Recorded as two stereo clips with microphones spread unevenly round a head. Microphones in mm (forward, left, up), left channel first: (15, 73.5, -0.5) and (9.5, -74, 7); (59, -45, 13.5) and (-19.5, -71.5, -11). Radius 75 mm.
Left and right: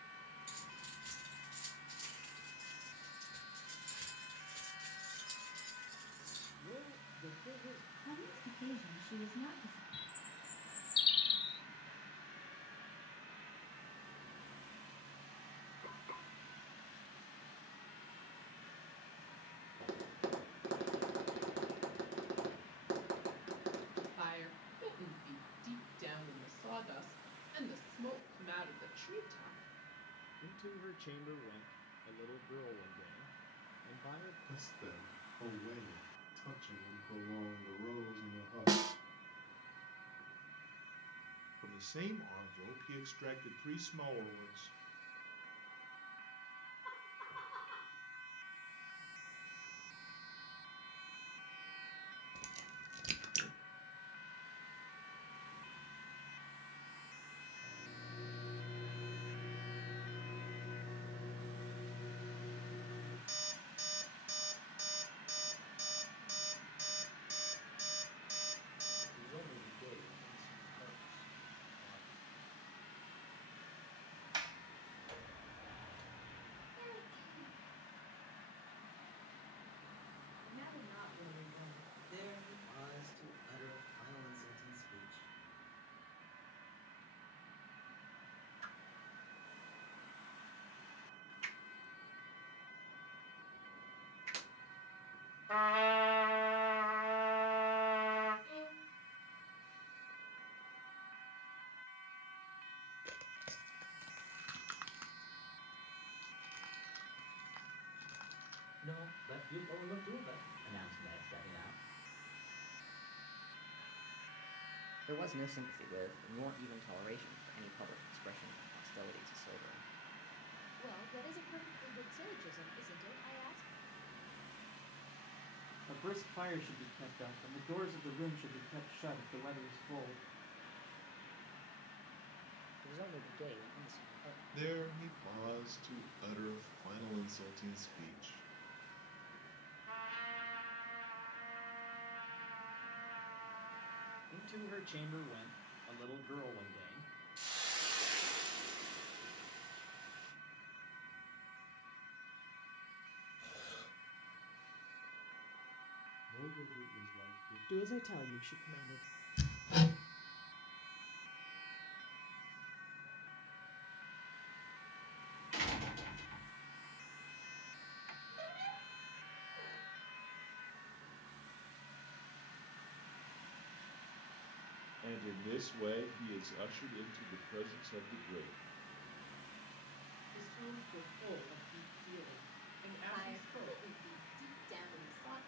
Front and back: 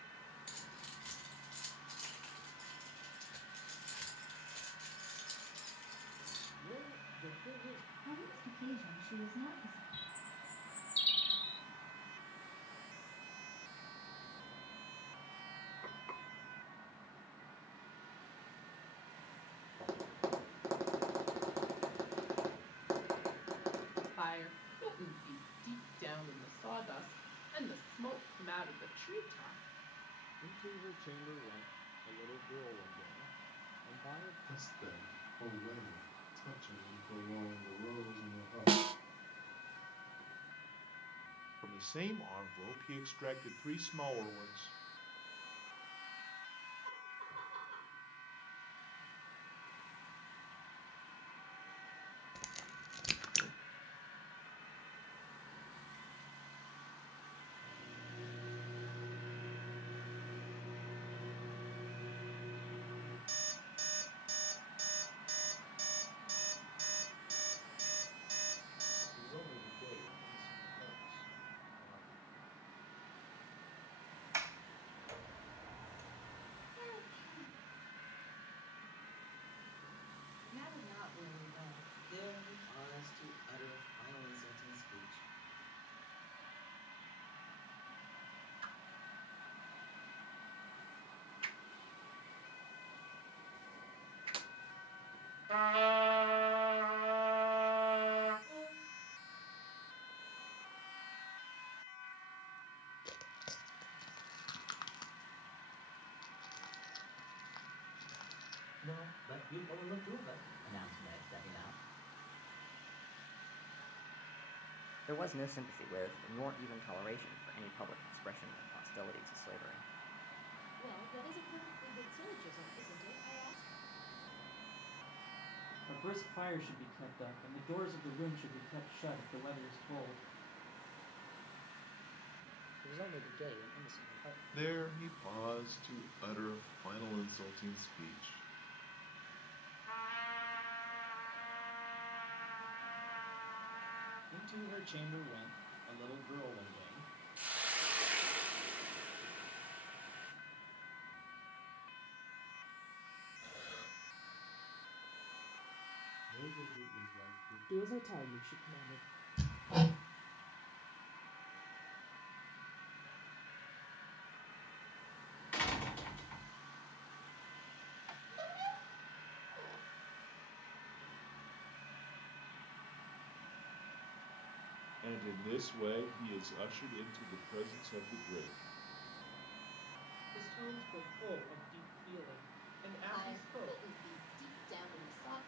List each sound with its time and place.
0.5 s keys jangling: 60° right, 4 m
6.6 s a man speaking: 150° right, 2.0 m
8.1 s a woman speaking: 155° left, 1.7 m
9.9 s a bird: 50° left, 0.6 m
15.8 s frying: 65° right, 2.5 m
19.8 s tapping: 110° right, 1.6 m
24.2 s a woman speaking: 50° right, 2.0 m
30.4 s a man speaking: 60° left, 0.5 m
34.5 s a man speaking: 10° right, 3 m
38.7 s a snare drum: 155° right, 0.6 m
41.6 s a man speaking: 85° right, 1.0 m
46.9 s laughter: 175° left, 1.0 m
52.4 s a crack: 60° right, 0.7 m
57.6 s a microwave: 150° left, 1.0 m
63.3 s an alarm clock: 170° right, 2.0 m
69.2 s a man speaking: 15° left, 1.3 m
74.3 s a sliding door: 105° right, 0.8 m
76.8 s a child speaking: 50° right, 4.5 m
80.5 s a woman speaking: 95° right, 3 m
82.1 s a man speaking: 15° right, 4 m
88.6 s a whoosh: 140° right, 0.7 m
95.5 s a trumpet: 165° right, 1.7 m
98.5 s a violin: 140° left, 0.8 m
103.0 s tearing paper: 15° right, 0.7 m
108.8 s a man speaking: 30° right, 4.5 m
115.1 s a man speaking: 50° right, 0.7 m
120.8 s a woman speaking: 20° left, 0.9 m
125.9 s a man speaking: 10° right, 1.2 m
132.8 s a man speaking: 145° right, 0.9 m
134.5 s a man speaking: 55° right, 1.2 m
139.9 s a trumpet: 40° right, 5 m
144.3 s a man speaking: 175° right, 1.2 m
147.4 s a hiss: 75° right, 1.0 m
153.4 s breathing: 25° left, 1.4 m
156.3 s a man speaking: 35° left, 0.9 m
157.7 s a woman speaking: 95° left, 0.5 m
159.4 s hammering: 110° left, 0.7 m
165.5 s a door slam: 50° right, 3 m
168.1 s a squeak: 115° right, 0.7 m
175.0 s a man speaking: 150° right, 1.1 m
180.3 s a woman speaking: 135° right, 2.5 m
183.1 s a woman speaking: 20° right, 3.5 m